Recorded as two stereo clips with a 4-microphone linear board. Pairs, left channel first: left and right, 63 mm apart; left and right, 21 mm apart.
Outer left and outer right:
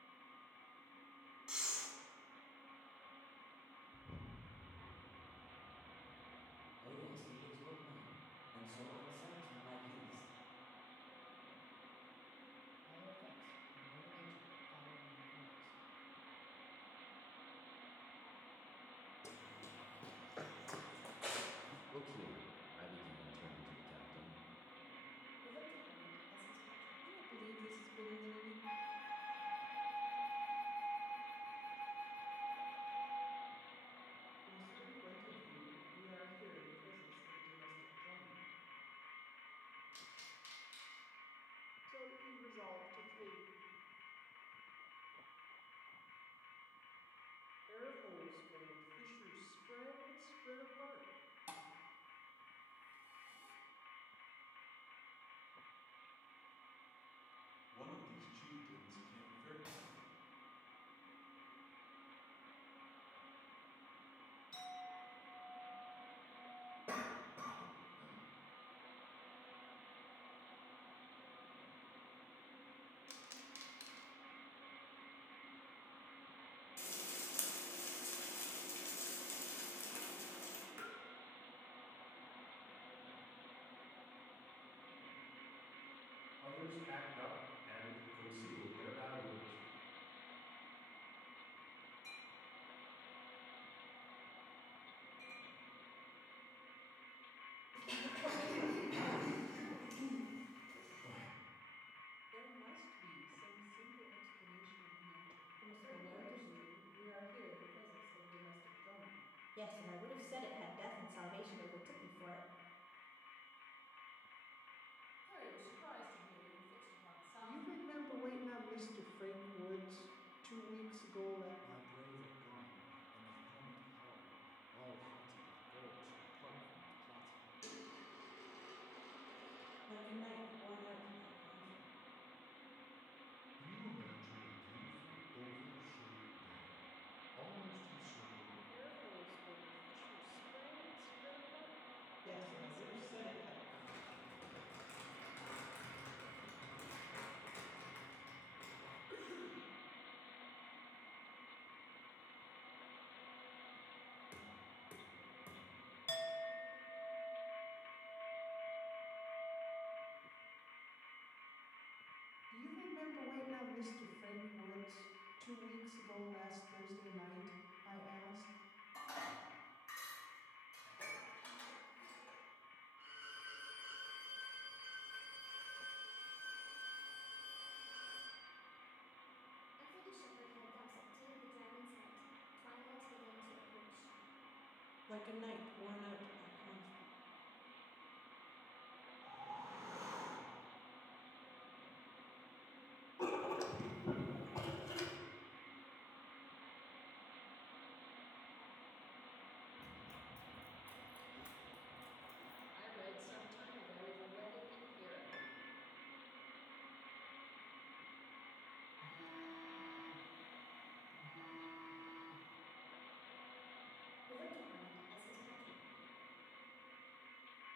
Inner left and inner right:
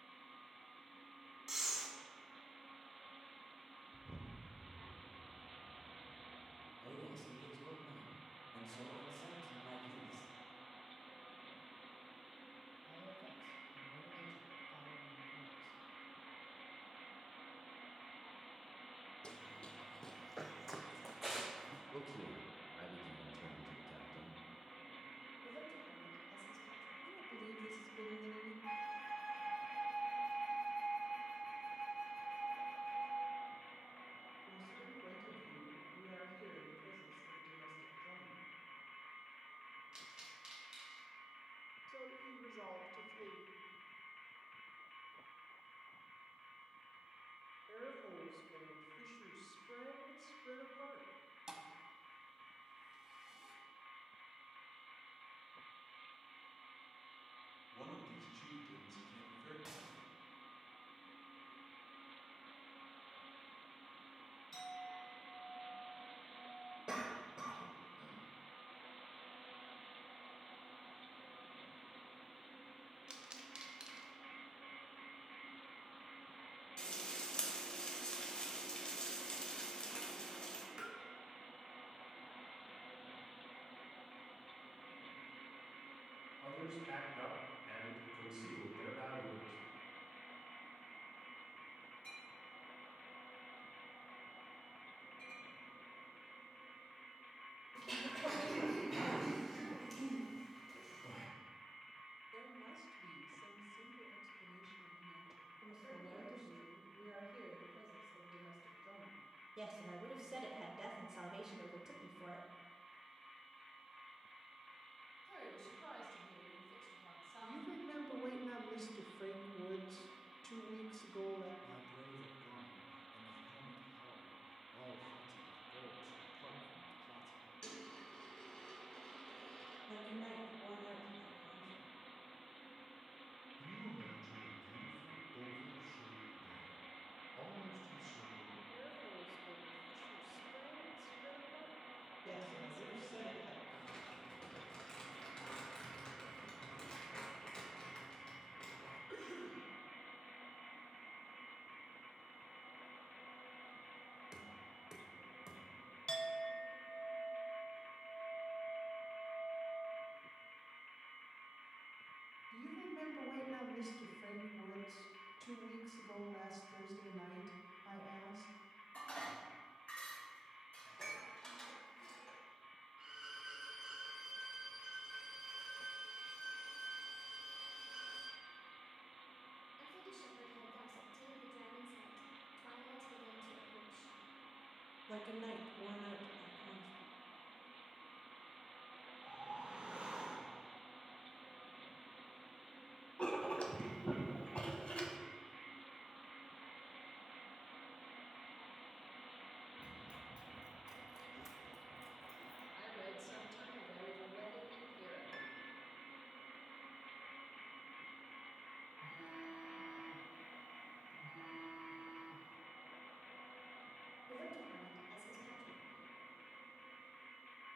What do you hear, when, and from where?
1.5 s breathing: 10° right (ahead or behind), 1.0 m
3.9 s an explosion: 20° left (ahead or behind), 0.5 m
6.8 s a man speaking: 20° left (ahead or behind), 1.8 m
12.8 s a man speaking: 15° left (ahead or behind), 2.5 m
19.2 s running footsteps: 55° left (ahead or behind), 0.6 m; by 21.8 s 15° right (ahead or behind), 2.0 m
21.9 s a man speaking: 15° right (ahead or behind), 0.8 m
25.4 s a woman speaking: 30° left (ahead or behind), 2.0 m
27.0 s a woman speaking: 5° left (ahead or behind), 1.0 m
28.6 s a flute: 20° right (ahead or behind), 1.0 m
34.5 s a woman speaking: 5° left (ahead or behind), 3 m
39.9 s a pop: 40° right (ahead or behind), 2.5 m
41.9 s a woman speaking: 20° left (ahead or behind), 0.8 m
47.7 s a woman speaking: 10° left (ahead or behind), 1.0 m
51.5 s a thud: 30° right (ahead or behind), 0.8 m
57.7 s a man speaking: 15° left (ahead or behind), 1.9 m
59.6 s a gunshot: 20° right (ahead or behind), 0.9 m
64.5 s a clink: 10° left (ahead or behind), 2.5 m
66.9 s a cough: 35° right (ahead or behind), 1.4 m
73.1 s a pop: 45° right (ahead or behind), 0.9 m
76.8 s frying: 45° left (ahead or behind), 1.1 m
80.8 s tapping: 45° right (ahead or behind), 0.8 m
86.4 s a man speaking: 30° right (ahead or behind), 2.5 m
92.0 s a clink: 75° left (ahead or behind), 3 m
97.8 s throat clearing: 5° left (ahead or behind), 2.5 m
102.3 s a woman speaking: 20° right (ahead or behind), 1.0 m
105.6 s a woman speaking: 30° right (ahead or behind), 1.1 m
109.6 s a woman speaking: 25° right (ahead or behind), 0.9 m
115.2 s a woman speaking: 35° left (ahead or behind), 1.7 m
117.4 s a woman speaking: 15° left (ahead or behind), 0.8 m
121.6 s a man speaking: 10° right (ahead or behind), 1.0 m
127.6 s a dropped coin: 55° left (ahead or behind), 2 m
129.9 s a woman speaking: 30° left (ahead or behind), 3 m
133.6 s a man speaking: centre (ahead or behind), 1.2 m
138.7 s a woman speaking: 5° right (ahead or behind), 0.8 m
142.2 s a woman speaking: 10° left (ahead or behind), 1.1 m
143.7 s crumpling: 40° left (ahead or behind), 1.9 m
149.1 s a cough: 35° left (ahead or behind), 2.5 m
154.3 s knocking: 25° right (ahead or behind), 0.8 m
156.1 s a clink: 35° left (ahead or behind), 0.7 m
162.5 s a woman speaking: 5° left (ahead or behind), 1.9 m
168.9 s dishes clattering: 75° left (ahead or behind), 3 m
170.8 s dishes clattering: 25° left (ahead or behind), 1.9 m
173.0 s a violin: 35° right (ahead or behind), 0.9 m
179.8 s a woman speaking: 25° left (ahead or behind), 0.9 m
185.1 s a woman speaking: 5° right (ahead or behind), 1.0 m
189.2 s a whoosh: 70° right (ahead or behind), 1.0 m
193.2 s writing: 75° left (ahead or behind), 0.8 m
199.8 s running footsteps: 65° right (ahead or behind), 0.9 m; by 202.6 s centre (ahead or behind), 1.6 m
202.7 s a woman speaking: 15° left (ahead or behind), 1.2 m
205.3 s a piano: 10° left (ahead or behind), 1.0 m
209.0 s a phone buzzing: 80° right, 0.8 m
214.3 s a woman speaking: 20° right (ahead or behind), 1.4 m